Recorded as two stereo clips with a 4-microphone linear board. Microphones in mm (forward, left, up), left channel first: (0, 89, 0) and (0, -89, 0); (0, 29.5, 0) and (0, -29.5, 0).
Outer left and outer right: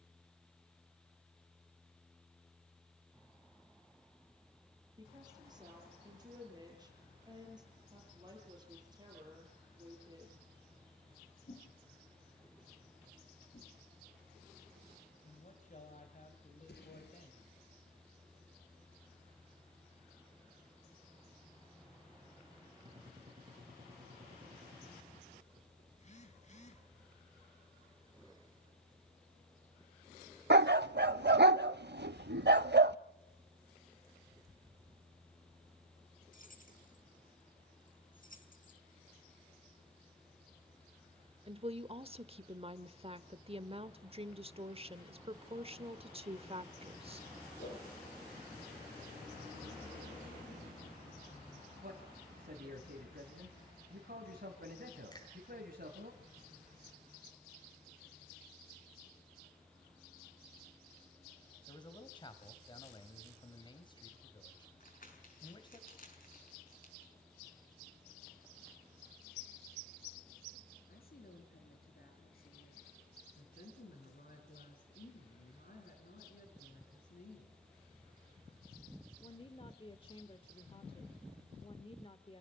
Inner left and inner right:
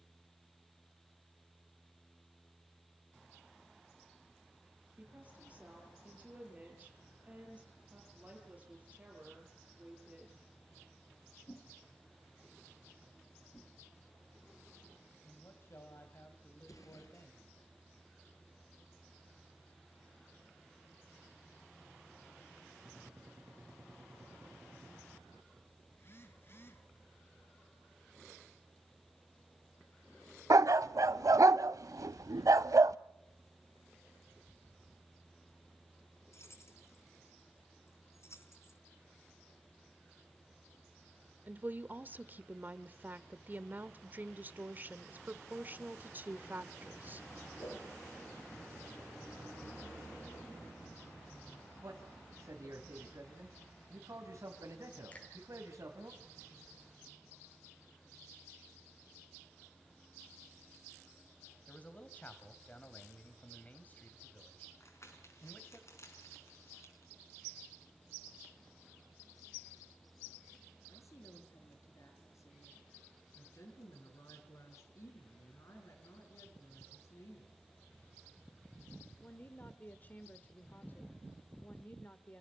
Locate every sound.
5.0 s a woman speaking: 25° right (ahead or behind), 9 m
11.5 s a whoosh: 55° left (ahead or behind), 9.5 m
15.2 s a man speaking: 50° left (ahead or behind), 3 m
16.6 s an explosion: 75° left (ahead or behind), 2.5 m
22.9 s a gunshot: 30° right (ahead or behind), 7.5 m
25.9 s a phone buzzing: 40° left (ahead or behind), 2.5 m
30.5 s a dog barking: 75° right (ahead or behind), 0.5 m
36.3 s keys jangling: 55° left (ahead or behind), 3.5 m
41.5 s a woman speaking: 35° right (ahead or behind), 1.0 m
47.6 s a whoosh: 75° left (ahead or behind), 7 m
51.8 s a man speaking: 60° right (ahead or behind), 3.5 m
55.1 s a finger snap: 25° left (ahead or behind), 4 m
61.7 s a man speaking: 25° left (ahead or behind), 2.5 m
64.8 s crumpling: 55° left (ahead or behind), 5.5 m
70.9 s a woman speaking: 60° left (ahead or behind), 7 m
73.3 s a woman speaking: 65° left (ahead or behind), 6 m
79.2 s a woman speaking: 30° left (ahead or behind), 1.2 m